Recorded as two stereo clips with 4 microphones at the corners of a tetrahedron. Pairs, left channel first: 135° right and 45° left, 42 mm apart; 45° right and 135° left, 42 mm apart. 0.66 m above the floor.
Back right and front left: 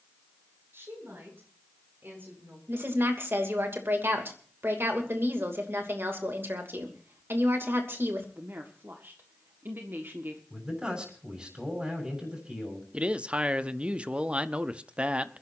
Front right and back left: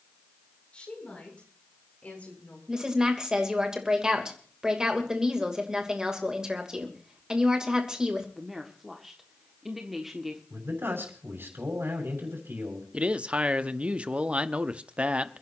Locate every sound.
0.7 s a woman speaking: 20° left, 7.5 m; by 2.6 s 5° left, 6.5 m
2.7 s a woman speaking: 65° left, 2.5 m
8.4 s a woman speaking: 55° left, 1.6 m
10.5 s a man speaking: 110° left, 7.5 m
12.9 s a man speaking: 90° left, 0.8 m